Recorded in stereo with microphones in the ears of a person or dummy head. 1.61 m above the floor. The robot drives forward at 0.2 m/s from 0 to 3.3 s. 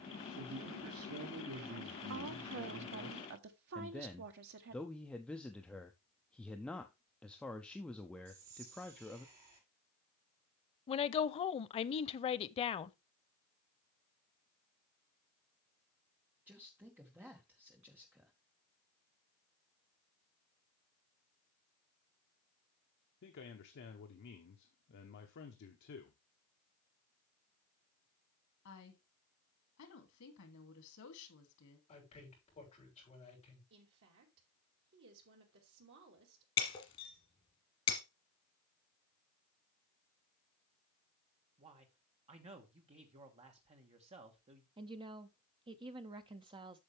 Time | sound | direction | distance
0.3 | a man speaking | 75° right (ahead or behind) | 2 m
2.1 | a woman speaking | 70° right (ahead or behind) | 0.9 m
3.8 | a man speaking | 5° left (ahead or behind) | 0.5 m
8.2 | whispering | 45° right (ahead or behind) | 6.5 m
10.9 | a woman speaking | 30° left (ahead or behind) | 0.5 m
16.5 | a man speaking | 10° right (ahead or behind) | 2.5 m
23.2 | a man speaking | 60° left (ahead or behind) | 1.0 m
28.6 | a woman speaking | 80° left | 2.5 m
31.9 | a man speaking | 30° left (ahead or behind) | 6 m
33.7 | a woman speaking | 65° right (ahead or behind) | 2.5 m
36.6 | breaking glass | 25° left (ahead or behind) | 1.7 m
41.6 | a man speaking | 30° right (ahead or behind) | 1.4 m
44.8 | a woman speaking | 25° right (ahead or behind) | 0.8 m